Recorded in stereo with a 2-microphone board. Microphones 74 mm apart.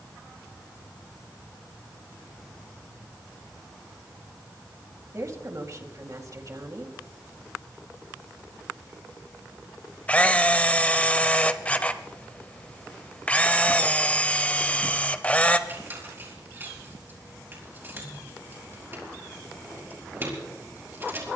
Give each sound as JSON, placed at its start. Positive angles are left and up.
{"t": 5.1, "sound": "a woman speaking", "side_deg": -50, "distance_m": 2.0}
{"t": 10.1, "sound": "a camera shutter", "side_deg": 20, "distance_m": 0.9}
{"t": 15.7, "sound": "a squeak", "side_deg": -30, "distance_m": 4.5}